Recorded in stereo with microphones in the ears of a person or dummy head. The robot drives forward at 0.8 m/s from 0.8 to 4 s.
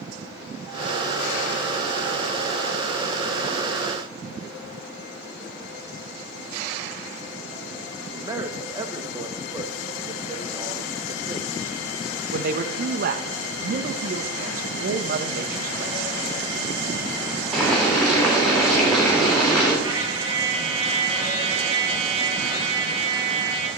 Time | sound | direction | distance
8.1 | a man speaking | 15° right (ahead or behind) | 1.2 m
12.3 | a man speaking | 45° right (ahead or behind) | 0.7 m
17.5 | boiling | 10° left (ahead or behind) | 3 m
19.8 | a trumpet | 15° right (ahead or behind) | 3 m